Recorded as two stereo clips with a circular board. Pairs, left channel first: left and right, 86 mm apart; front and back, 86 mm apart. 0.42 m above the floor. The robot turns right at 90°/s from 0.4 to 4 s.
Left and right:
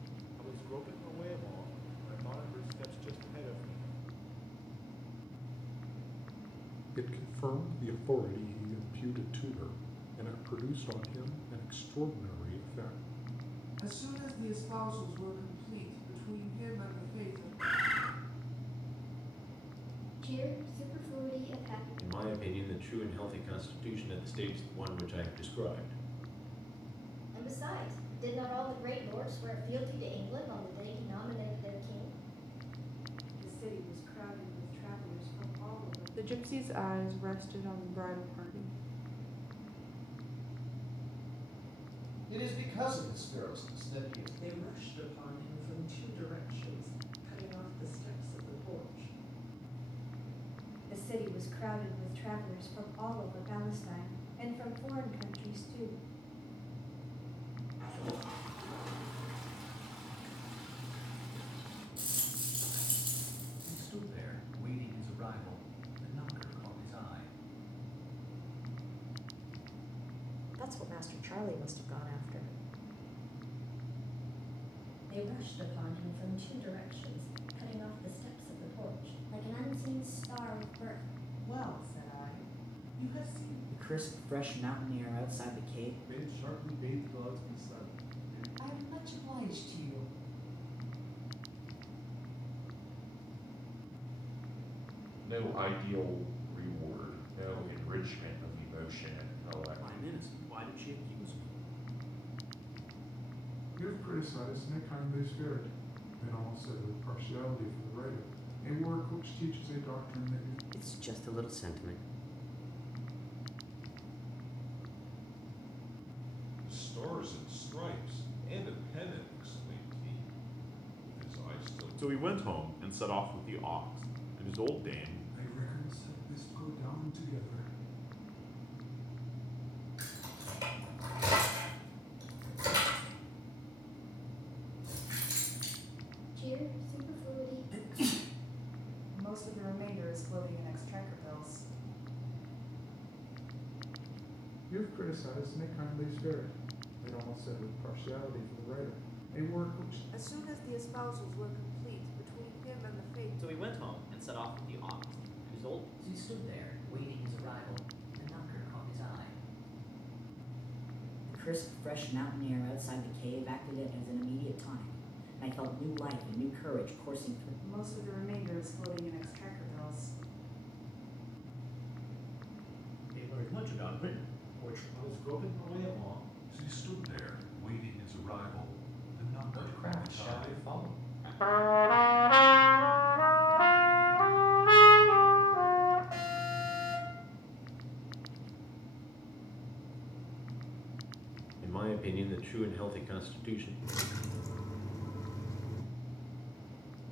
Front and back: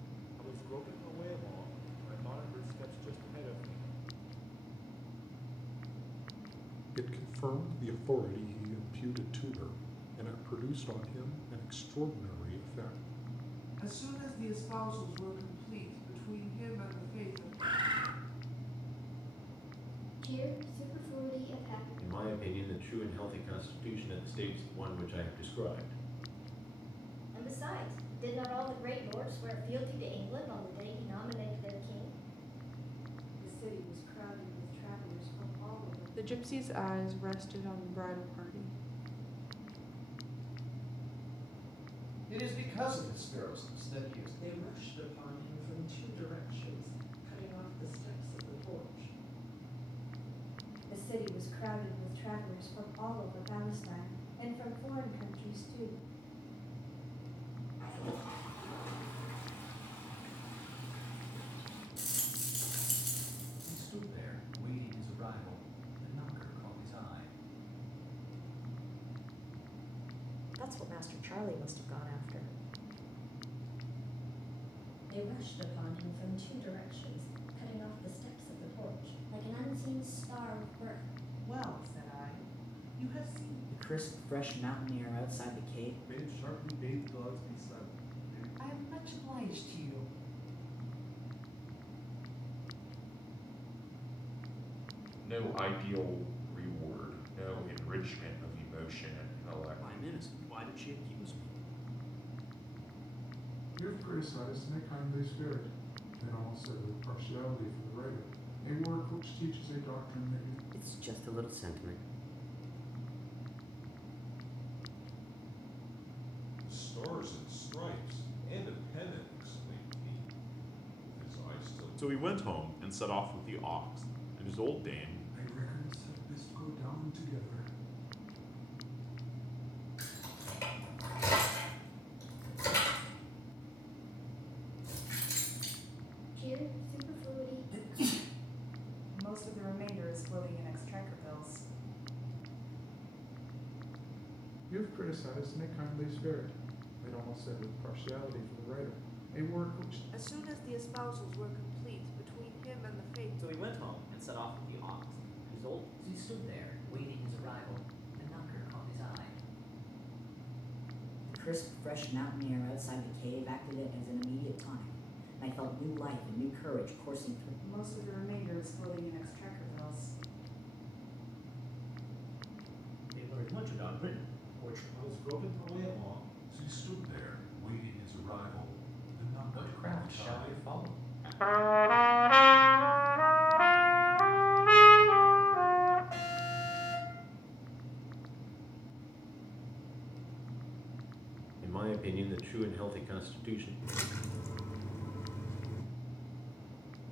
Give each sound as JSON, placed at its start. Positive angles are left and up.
{"t": 0.4, "sound": "a man speaking", "azimuth_deg": -50, "distance_m": 1.1}
{"t": 7.0, "sound": "a man speaking", "azimuth_deg": 75, "distance_m": 0.8}
{"t": 13.8, "sound": "a woman speaking", "azimuth_deg": -70, "distance_m": 3.0}
{"t": 17.6, "sound": "a bird", "azimuth_deg": 180, "distance_m": 0.8}
{"t": 20.2, "sound": "a woman speaking", "azimuth_deg": -15, "distance_m": 3.5}
{"t": 22.0, "sound": "a man speaking", "azimuth_deg": 10, "distance_m": 1.5}
{"t": 27.3, "sound": "a woman speaking", "azimuth_deg": -125, "distance_m": 2.5}
{"t": 33.4, "sound": "a woman speaking", "azimuth_deg": 10, "distance_m": 3.5}
{"t": 36.2, "sound": "a woman speaking", "azimuth_deg": -85, "distance_m": 0.8}
{"t": 42.3, "sound": "a man speaking", "azimuth_deg": -110, "distance_m": 2.0}
{"t": 44.4, "sound": "a woman speaking", "azimuth_deg": 35, "distance_m": 2.5}
{"t": 50.9, "sound": "a woman speaking", "azimuth_deg": 10, "distance_m": 2.5}
{"t": 57.8, "sound": "a toilet flushing", "azimuth_deg": -10, "distance_m": 1.5}
{"t": 62.0, "sound": "a rattle", "azimuth_deg": -85, "distance_m": 2.5}
{"t": 63.6, "sound": "a man speaking", "azimuth_deg": -155, "distance_m": 2.0}
{"t": 70.6, "sound": "a woman speaking", "azimuth_deg": -130, "distance_m": 0.9}
{"t": 75.1, "sound": "a woman speaking", "azimuth_deg": -25, "distance_m": 2.5}
{"t": 79.3, "sound": "a woman speaking", "azimuth_deg": 155, "distance_m": 2.5}
{"t": 81.4, "sound": "a woman speaking", "azimuth_deg": 105, "distance_m": 2.5}
{"t": 83.7, "sound": "a man speaking", "azimuth_deg": -50, "distance_m": 0.8}
{"t": 86.0, "sound": "a man speaking", "azimuth_deg": -60, "distance_m": 2.5}
{"t": 88.6, "sound": "a woman speaking", "azimuth_deg": -110, "distance_m": 2.5}
{"t": 95.2, "sound": "a man speaking", "azimuth_deg": -85, "distance_m": 2.0}
{"t": 99.8, "sound": "a man speaking", "azimuth_deg": -90, "distance_m": 1.1}
{"t": 103.8, "sound": "a man speaking", "azimuth_deg": 25, "distance_m": 3.0}
{"t": 110.7, "sound": "a man speaking", "azimuth_deg": 155, "distance_m": 0.8}
{"t": 116.7, "sound": "a man speaking", "azimuth_deg": -20, "distance_m": 1.2}
{"t": 122.0, "sound": "a man speaking", "azimuth_deg": -95, "distance_m": 0.8}
{"t": 125.3, "sound": "a woman speaking", "azimuth_deg": 105, "distance_m": 3.0}
{"t": 130.0, "sound": "keys jangling", "azimuth_deg": -50, "distance_m": 4.0}
{"t": 136.4, "sound": "a woman speaking", "azimuth_deg": 65, "distance_m": 2.5}
{"t": 137.7, "sound": "a sneeze", "azimuth_deg": 175, "distance_m": 3.5}
{"t": 139.1, "sound": "a woman speaking", "azimuth_deg": -125, "distance_m": 1.8}
{"t": 144.7, "sound": "a man speaking", "azimuth_deg": 100, "distance_m": 1.0}
{"t": 150.1, "sound": "a woman speaking", "azimuth_deg": 75, "distance_m": 0.9}
{"t": 153.4, "sound": "a man speaking", "azimuth_deg": -165, "distance_m": 1.2}
{"t": 156.0, "sound": "a man speaking", "azimuth_deg": -130, "distance_m": 1.9}
{"t": 161.3, "sound": "a man speaking", "azimuth_deg": 35, "distance_m": 1.3}
{"t": 167.6, "sound": "a woman speaking", "azimuth_deg": -10, "distance_m": 3.5}
{"t": 173.1, "sound": "a man speaking", "azimuth_deg": 145, "distance_m": 2.0}
{"t": 174.9, "sound": "a man speaking", "azimuth_deg": 165, "distance_m": 3.5}
{"t": 176.5, "sound": "a man speaking", "azimuth_deg": 165, "distance_m": 2.5}
{"t": 179.5, "sound": "a man speaking", "azimuth_deg": 60, "distance_m": 2.5}
{"t": 181.4, "sound": "a trumpet", "azimuth_deg": 75, "distance_m": 0.6}
{"t": 186.1, "sound": "an alarm", "azimuth_deg": -45, "distance_m": 2.5}
{"t": 191.6, "sound": "a man speaking", "azimuth_deg": 145, "distance_m": 1.0}
{"t": 193.8, "sound": "a splash", "azimuth_deg": 50, "distance_m": 0.6}